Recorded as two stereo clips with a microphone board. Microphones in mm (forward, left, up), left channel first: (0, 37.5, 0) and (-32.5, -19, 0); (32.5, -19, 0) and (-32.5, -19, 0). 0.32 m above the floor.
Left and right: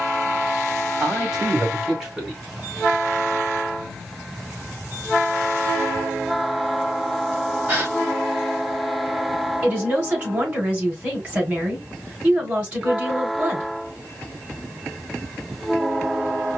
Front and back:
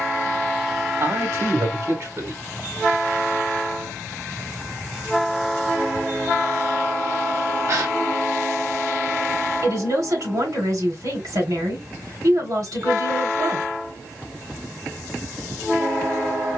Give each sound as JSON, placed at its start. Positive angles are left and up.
{"t": 1.0, "sound": "a man speaking", "azimuth_deg": 165, "distance_m": 2.5}
{"t": 7.7, "sound": "a gasp", "azimuth_deg": -170, "distance_m": 1.8}
{"t": 9.6, "sound": "a woman speaking", "azimuth_deg": 180, "distance_m": 3.0}